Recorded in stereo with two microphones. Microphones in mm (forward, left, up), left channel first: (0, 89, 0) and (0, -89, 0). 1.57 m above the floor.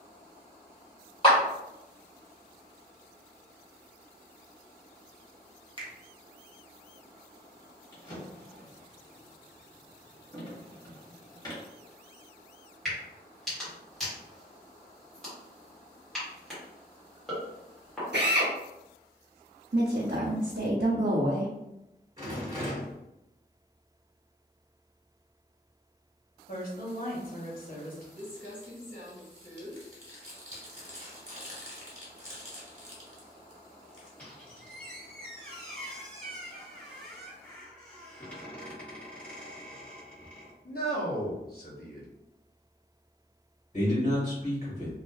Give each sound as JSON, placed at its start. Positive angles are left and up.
{"t": 1.2, "sound": "a clap", "side_deg": 30, "distance_m": 1.6}
{"t": 5.8, "sound": "a finger snap", "side_deg": -30, "distance_m": 0.7}
{"t": 7.9, "sound": "a drawer", "side_deg": 20, "distance_m": 1.2}
{"t": 12.8, "sound": "a crack", "side_deg": 0, "distance_m": 1.5}
{"t": 18.1, "sound": "a drill", "side_deg": -70, "distance_m": 0.7}
{"t": 19.7, "sound": "a woman speaking", "side_deg": -65, "distance_m": 0.5}
{"t": 22.2, "sound": "a rattle", "side_deg": -25, "distance_m": 1.3}
{"t": 26.5, "sound": "a woman speaking", "side_deg": 55, "distance_m": 0.9}
{"t": 28.2, "sound": "crumpling", "side_deg": -45, "distance_m": 1.1}
{"t": 34.2, "sound": "a squeak", "side_deg": 10, "distance_m": 1.4}
{"t": 40.6, "sound": "a man speaking", "side_deg": 60, "distance_m": 1.0}
{"t": 43.7, "sound": "a man speaking", "side_deg": 45, "distance_m": 1.6}